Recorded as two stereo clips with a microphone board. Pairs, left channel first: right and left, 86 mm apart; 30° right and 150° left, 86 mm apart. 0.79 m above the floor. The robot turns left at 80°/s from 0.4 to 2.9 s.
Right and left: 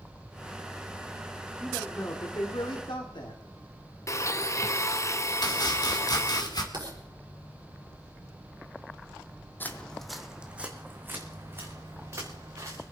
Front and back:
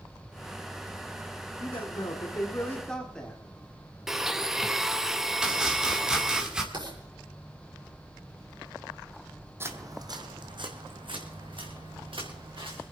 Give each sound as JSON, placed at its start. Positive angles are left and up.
{"t": 1.6, "sound": "a man speaking", "azimuth_deg": -5, "distance_m": 2.5}
{"t": 4.1, "sound": "a blender", "azimuth_deg": -125, "distance_m": 0.8}
{"t": 5.4, "sound": "chopping", "azimuth_deg": -130, "distance_m": 2.0}
{"t": 6.7, "sound": "writing", "azimuth_deg": 125, "distance_m": 6.0}
{"t": 9.6, "sound": "footsteps", "azimuth_deg": -155, "distance_m": 1.4}